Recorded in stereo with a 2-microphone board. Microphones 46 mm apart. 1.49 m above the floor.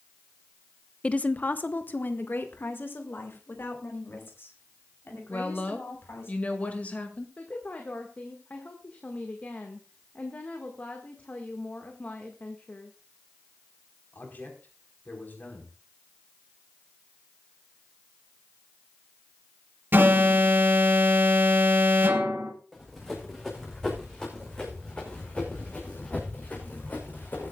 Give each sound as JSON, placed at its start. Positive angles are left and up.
{"t": 1.0, "sound": "a woman speaking", "side_deg": 25, "distance_m": 0.7}
{"t": 5.3, "sound": "a woman speaking", "side_deg": 30, "distance_m": 2.5}
{"t": 7.4, "sound": "a woman speaking", "side_deg": 40, "distance_m": 1.8}
{"t": 14.1, "sound": "a man speaking", "side_deg": 45, "distance_m": 4.5}
{"t": 19.9, "sound": "an alarm", "side_deg": -50, "distance_m": 1.4}
{"t": 22.7, "sound": "running footsteps", "side_deg": 10, "distance_m": 6.0}